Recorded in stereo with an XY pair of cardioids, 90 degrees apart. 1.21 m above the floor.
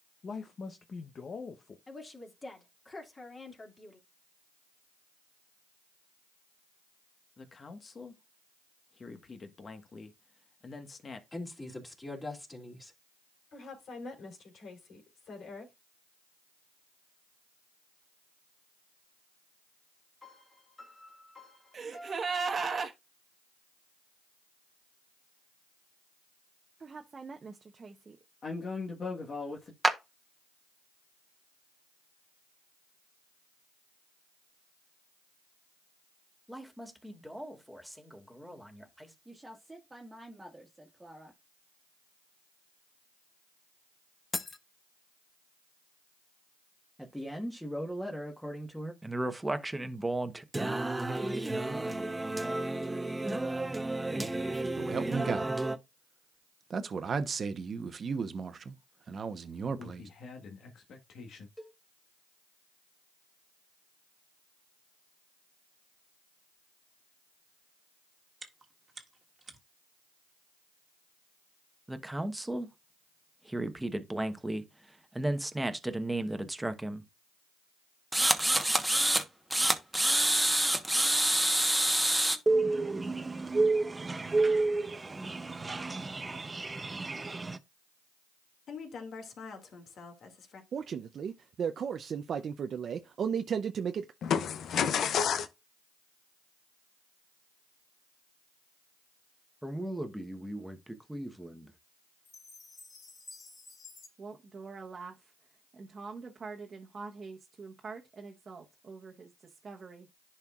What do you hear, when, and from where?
0.2 s a man speaking: 45° left, 0.8 m
1.9 s a woman speaking: 30° left, 2.5 m
7.4 s a man speaking: 40° left, 1.4 m
11.3 s a woman speaking: 20° left, 2.5 m
13.5 s a woman speaking: 65° left, 4 m
20.2 s a piano: 25° left, 3 m
21.7 s a gasp: 45° right, 1.2 m
26.8 s a woman speaking: 35° right, 0.9 m
28.4 s a man speaking: 45° left, 1.4 m
29.8 s a clap: 10° right, 1.2 m
36.5 s a man speaking: straight ahead, 2 m
39.2 s a woman speaking: 15° right, 1.6 m
44.3 s breaking glass: 30° left, 0.8 m
47.0 s a man speaking: straight ahead, 1.4 m
49.0 s a man speaking: 15° right, 1.0 m
50.5 s singing: 15° right, 0.7 m
54.8 s a man speaking: 50° right, 0.9 m
59.8 s a man speaking: 70° left, 1.4 m
61.6 s a cowbell: 10° left, 1.3 m
68.4 s chewing: 35° right, 1.5 m
71.9 s a man speaking: 10° right, 1.0 m
78.1 s a drill: 5° right, 1.1 m
82.5 s a bird: 25° right, 0.7 m
88.7 s a woman speaking: 60° left, 2 m
90.7 s a man speaking: 55° right, 0.5 m
94.2 s crushing: 70° left, 0.6 m
99.6 s a man speaking: 5° right, 1.1 m
102.2 s a chime: 50° left, 3.5 m
104.2 s a woman speaking: 40° right, 1.2 m